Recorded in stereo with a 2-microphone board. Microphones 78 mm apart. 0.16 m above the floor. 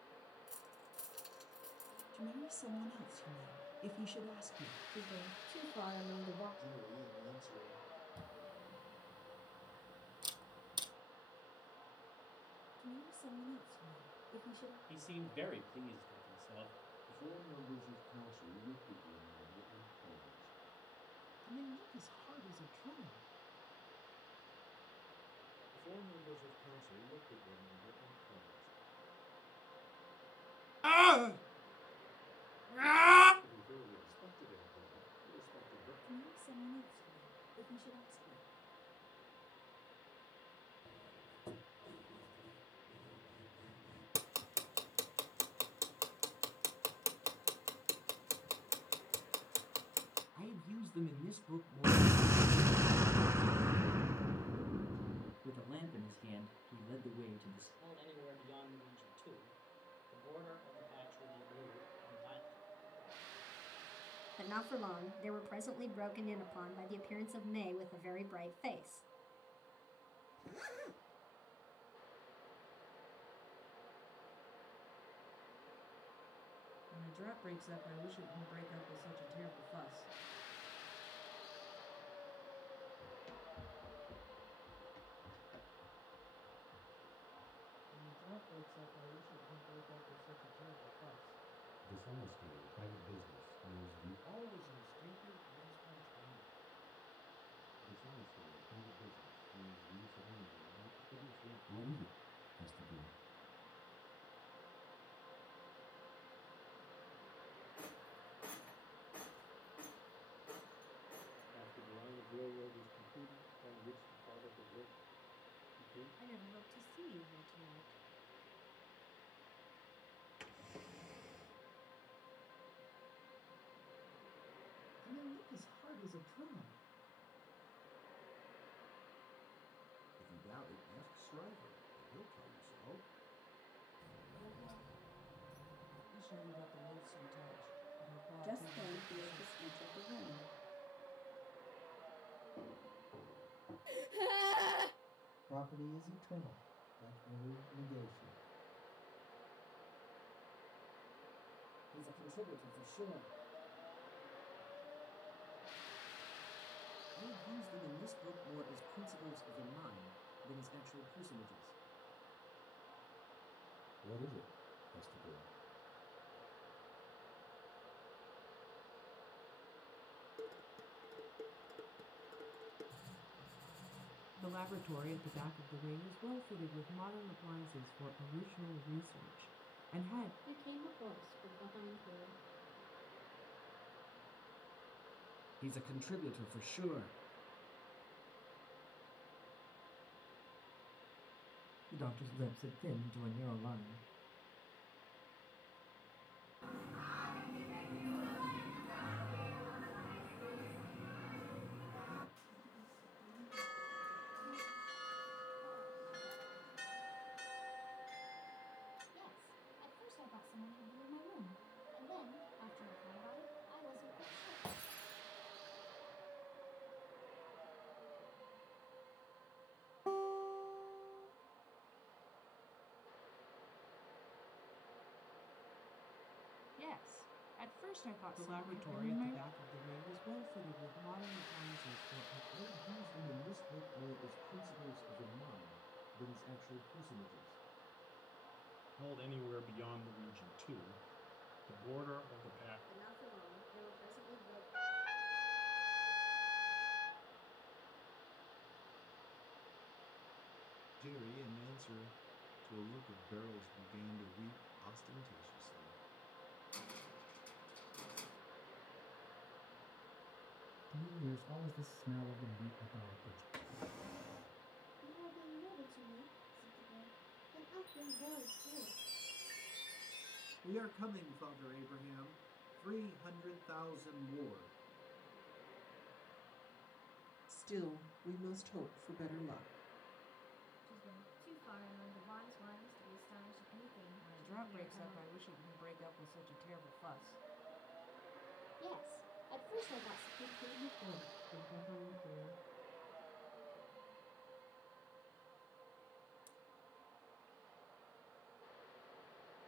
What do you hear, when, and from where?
0.5 s keys jangling: 5° right (ahead or behind), 1.0 m
2.1 s a woman speaking: 10° right (ahead or behind), 1.7 m
4.9 s a woman speaking: 65° left (ahead or behind), 3 m
6.6 s a man speaking: 70° left (ahead or behind), 5 m
8.2 s a camera shutter: 85° right, 1.0 m
12.8 s a woman speaking: 60° left (ahead or behind), 3 m
14.9 s a man speaking: 5° right (ahead or behind), 3.5 m
17.1 s a man speaking: 65° left (ahead or behind), 5 m
21.4 s a woman speaking: 10° right (ahead or behind), 1.2 m
25.7 s a man speaking: 55° left (ahead or behind), 3 m
30.8 s a scream: 10° right (ahead or behind), 1.1 m
33.4 s a man speaking: 60° left (ahead or behind), 6 m
36.0 s a woman speaking: 70° left (ahead or behind), 5 m
40.9 s cutlery clinking: 55° left (ahead or behind), 3 m
44.1 s ticking: 40° right (ahead or behind), 0.9 m
50.4 s a man speaking: 20° right (ahead or behind), 1.7 m
51.8 s an explosion: 40° right (ahead or behind), 0.6 m
55.4 s a man speaking: 20° right (ahead or behind), 4 m
57.8 s a man speaking: 15° right (ahead or behind), 3.5 m
64.4 s a woman speaking: centre (ahead or behind), 1.4 m
70.4 s a zipper: 5° right (ahead or behind), 1.5 m
76.9 s a woman speaking: 5° right (ahead or behind), 2.5 m
83.0 s running footsteps: centre (ahead or behind), 3 m; by 87.6 s 85° left, 5 m
87.9 s a woman speaking: 45° left (ahead or behind), 4 m
91.8 s a man speaking: 25° right (ahead or behind), 3 m
94.2 s a man speaking: 5° left (ahead or behind), 3 m
97.8 s a man speaking: 60° left (ahead or behind), 2.5 m
101.7 s a man speaking: 65° left (ahead or behind), 5.5 m
107.8 s a rattle: 20° left (ahead or behind), 4 m
111.5 s a man speaking: 55° left (ahead or behind), 5.5 m
116.2 s a woman speaking: 5° left (ahead or behind), 1.4 m
120.4 s a drawer: 10° right (ahead or behind), 1.5 m
125.0 s a woman speaking: 55° left (ahead or behind), 2.5 m
130.2 s a man speaking: 30° left (ahead or behind), 1.3 m
134.0 s a child speaking: 75° left (ahead or behind), 4 m
136.1 s a woman speaking: 75° left (ahead or behind), 4.5 m
138.4 s a woman speaking: 10° right (ahead or behind), 3.5 m
142.6 s footsteps: 60° left (ahead or behind), 5.5 m; by 143.8 s 50° left (ahead or behind), 5.5 m
143.9 s a gasp: 65° right (ahead or behind), 0.7 m
145.5 s a man speaking: 60° left (ahead or behind), 3.5 m
151.9 s a man speaking: 70° left (ahead or behind), 4 m
157.2 s a man speaking: 45° right (ahead or behind), 1.7 m
164.0 s a man speaking: 55° left (ahead or behind), 3 m
170.4 s dishes clattering: 45° right (ahead or behind), 1.3 m
172.9 s writing: 90° left, 5 m
174.4 s a woman speaking: 25° right (ahead or behind), 1.3 m
180.5 s a woman speaking: 60° right (ahead or behind), 1.9 m
185.6 s a man speaking: 20° left (ahead or behind), 1.4 m
191.9 s a man speaking: 20° left (ahead or behind), 1.7 m
196.6 s singing: 25° right (ahead or behind), 1.8 m
202.4 s a chime: 5° right (ahead or behind), 3.5 m
209.1 s a woman speaking: 70° left (ahead or behind), 5.5 m
214.6 s breaking glass: 20° left (ahead or behind), 3.5 m
220.1 s a guitar: 10° right (ahead or behind), 3.5 m
226.8 s a woman speaking: 15° right (ahead or behind), 1.1 m
228.4 s a woman speaking: 5° right (ahead or behind), 1.2 m
232.5 s a man speaking: 55° left (ahead or behind), 3 m
239.0 s a man speaking: 10° right (ahead or behind), 1.5 m
242.9 s a woman speaking: 50° left (ahead or behind), 3 m
244.7 s a trumpet: 10° right (ahead or behind), 2 m
251.0 s a man speaking: 15° left (ahead or behind), 1.3 m
256.7 s a cupboard door: 20° left (ahead or behind), 1.1 m
260.9 s a man speaking: 40° right (ahead or behind), 2.5 m
263.5 s a drawer: 10° left (ahead or behind), 3 m
265.0 s a woman speaking: 55° left (ahead or behind), 3 m
267.9 s a chime: 20° left (ahead or behind), 4 m
270.6 s a man speaking: 35° right (ahead or behind), 1.9 m
277.5 s a woman speaking: 40° left (ahead or behind), 2.5 m
280.9 s a woman speaking: 20° left (ahead or behind), 1.7 m
284.2 s a woman speaking: 15° left (ahead or behind), 1.1 m
288.8 s a woman speaking: 70° left (ahead or behind), 5.5 m
290.4 s a woman speaking: 50° left (ahead or behind), 1.7 m
296.5 s a pop: 20° right (ahead or behind), 1.8 m